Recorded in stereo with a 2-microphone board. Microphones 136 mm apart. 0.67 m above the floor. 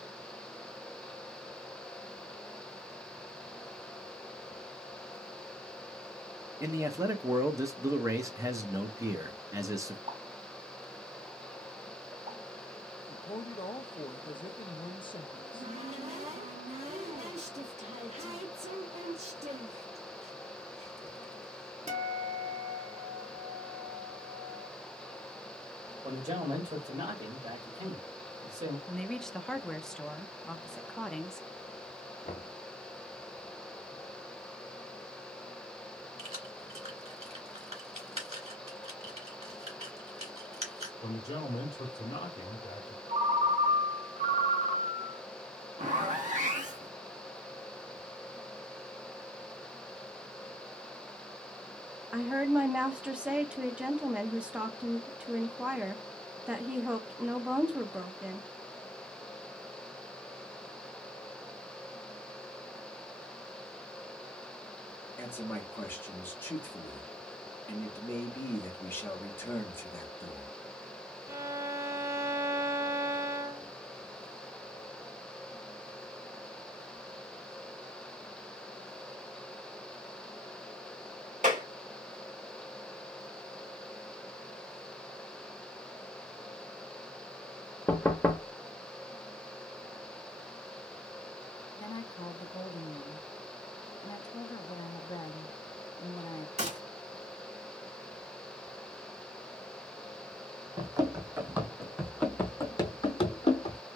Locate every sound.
6.6 s a man speaking: 25° right (ahead or behind), 0.7 m
10.1 s a pop: 60° right (ahead or behind), 1.6 m
13.1 s a woman speaking: 40° left (ahead or behind), 0.6 m
15.3 s a cupboard door: 55° right (ahead or behind), 1.1 m
21.9 s a guitar: 60° right (ahead or behind), 1.0 m
26.0 s a man speaking: 45° right (ahead or behind), 1.4 m
28.9 s a woman speaking: 5° left (ahead or behind), 0.6 m
32.2 s knocking: 70° left (ahead or behind), 0.9 m
36.2 s keys jangling: 55° right (ahead or behind), 1.5 m
41.0 s a man speaking: 45° left (ahead or behind), 1.6 m
43.1 s a ringtone: 65° right (ahead or behind), 1.3 m
45.8 s a zipper: 65° right (ahead or behind), 1.3 m
52.1 s a woman speaking: 10° right (ahead or behind), 0.7 m
65.2 s a man speaking: 15° left (ahead or behind), 1.3 m
71.3 s a violin: 25° right (ahead or behind), 0.7 m
81.4 s a clap: 70° right (ahead or behind), 1.5 m
87.9 s knocking: 15° left (ahead or behind), 0.7 m
91.8 s a woman speaking: 30° left (ahead or behind), 0.6 m
96.6 s a gunshot: 55° right (ahead or behind), 2.0 m
100.8 s running footsteps: 35° right (ahead or behind), 1.2 m; by 103.8 s 55° left (ahead or behind), 1.2 m